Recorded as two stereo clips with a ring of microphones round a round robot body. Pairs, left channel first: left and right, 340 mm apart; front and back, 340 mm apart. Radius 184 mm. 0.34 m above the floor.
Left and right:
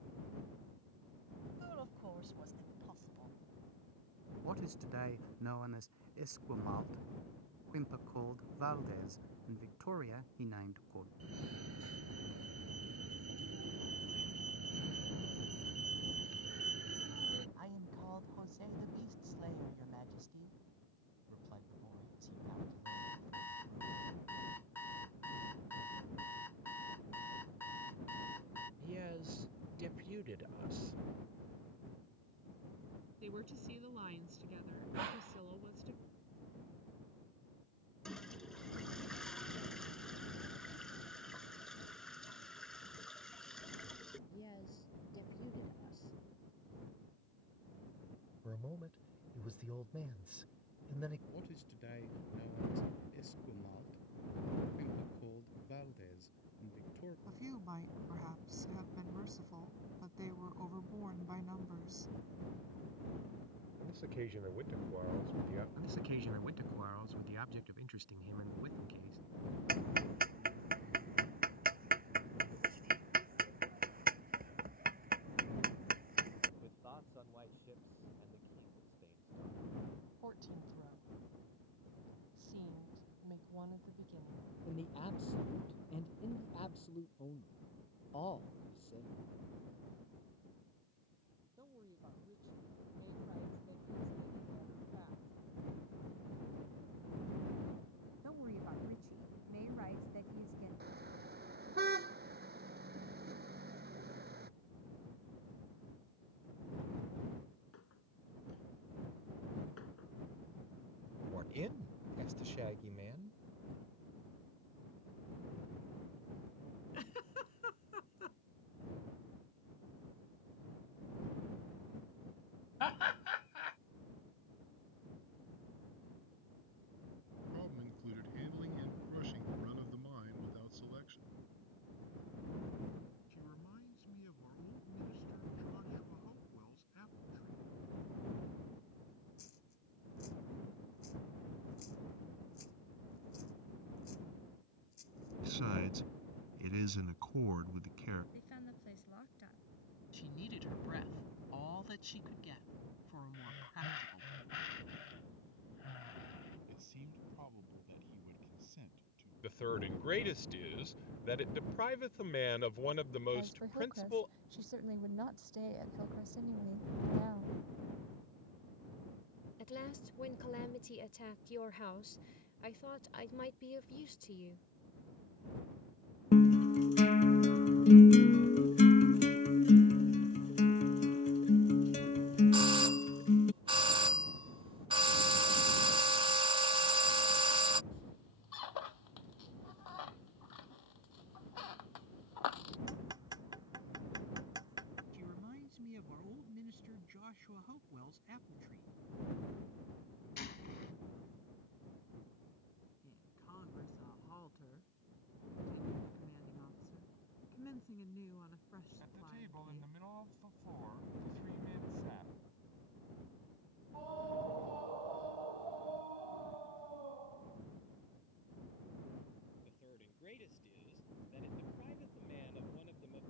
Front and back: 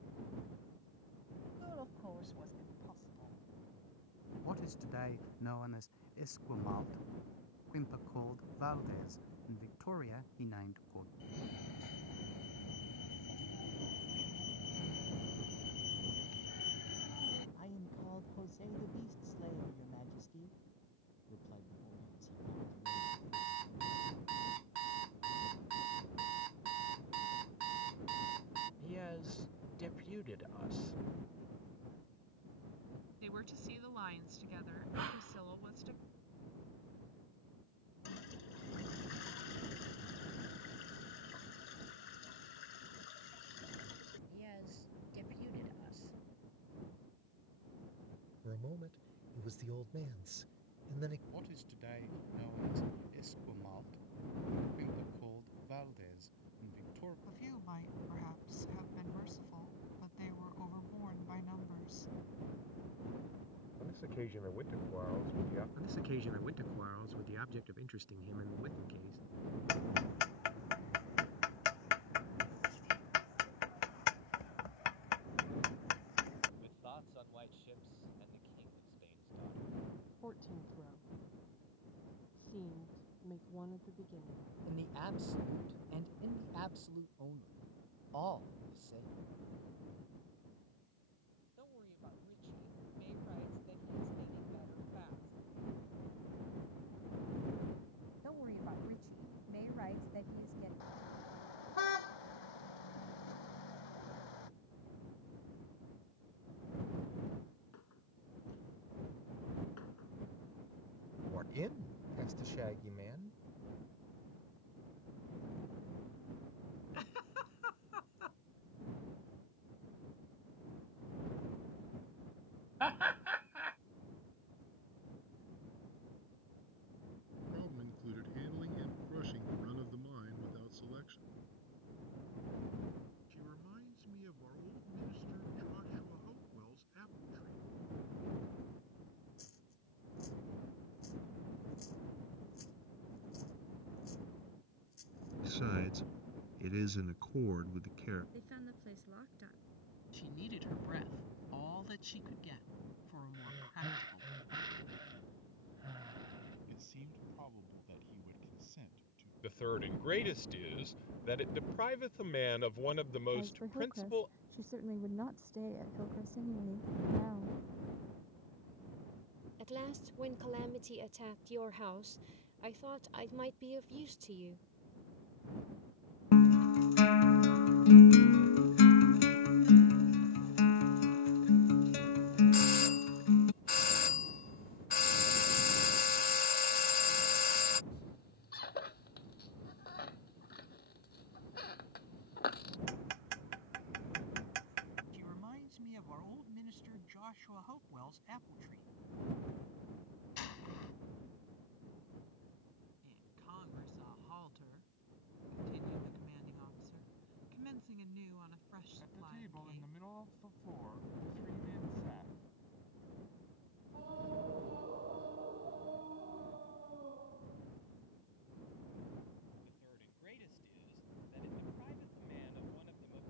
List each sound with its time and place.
1.6 s a woman speaking: 105° right; by 3.4 s 75° right
4.4 s a man speaking: 50° right
11.2 s a fire alarm: 45° right
17.6 s a man speaking: 75° right
22.9 s an alarm clock: 175° left
28.8 s a man speaking: 85° right
33.2 s a woman speaking: 160° right
34.9 s breathing: 125° right
38.0 s a toilet flushing: straight ahead
44.3 s a man speaking: 170° left
48.4 s a man speaking: 170° right
51.3 s a man speaking: 155° left
57.3 s a woman speaking: 10° right
63.8 s a man speaking: 75° right
65.8 s a man speaking: 125° right
69.7 s ticking: 25° right
76.6 s a man speaking: 175° right
80.2 s a woman speaking: 85° right
84.7 s a man speaking: 165° left
91.6 s a woman speaking: 170° right
98.2 s a woman speaking: 140° right
100.8 s a car horn: 30° right
107.7 s a clink: 40° left
111.3 s a man speaking: 120° right
116.9 s a giggle: 20° left
122.8 s laughter: 95° left
127.5 s a man speaking: 125° right
133.3 s a man speaking: 135° left
139.4 s a dropped coin: 50° left
145.4 s a man speaking: 120° right
148.3 s a woman speaking: 130° left
150.1 s a woman speaking: 45° left
153.3 s breathing: 100° left
156.7 s a man speaking: 135° right
159.4 s a man speaking: 45° left
163.3 s a woman speaking: 95° right
169.6 s a woman speaking: 130° left
176.3 s a guitar: 20° left
182.5 s a doorbell: 35° right
187.9 s a squeak: 65° left
192.9 s ticking: 170° right
195.1 s a man speaking: 150° right
200.4 s a gunshot: 25° left
203.0 s a woman speaking: 175° left
209.0 s a man speaking: 85° right
213.9 s a scream: 115° right
219.7 s a man speaking: 20° left